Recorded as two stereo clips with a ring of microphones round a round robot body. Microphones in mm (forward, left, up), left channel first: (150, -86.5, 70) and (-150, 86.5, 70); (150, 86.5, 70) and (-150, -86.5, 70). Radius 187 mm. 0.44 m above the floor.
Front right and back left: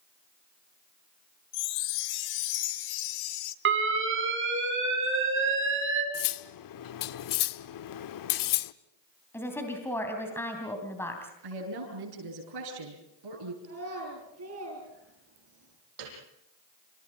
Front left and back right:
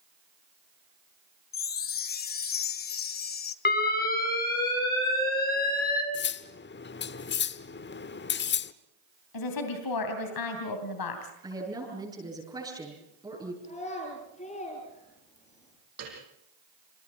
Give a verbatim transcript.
As I said before, it was I who opened the box. I had not meant it as a question, or even...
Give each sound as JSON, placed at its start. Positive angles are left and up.
{"t": 1.5, "sound": "a chime", "azimuth_deg": -35, "distance_m": 1.3}
{"t": 3.6, "sound": "an alarm", "azimuth_deg": 95, "distance_m": 6.0}
{"t": 6.1, "sound": "cutlery clinking", "azimuth_deg": -25, "distance_m": 0.8}
{"t": 9.3, "sound": "a woman speaking", "azimuth_deg": 55, "distance_m": 3.0}
{"t": 11.4, "sound": "a woman speaking", "azimuth_deg": 130, "distance_m": 7.0}
{"t": 13.6, "sound": "a child speaking", "azimuth_deg": 100, "distance_m": 8.5}
{"t": 16.0, "sound": "a piano", "azimuth_deg": 160, "distance_m": 7.0}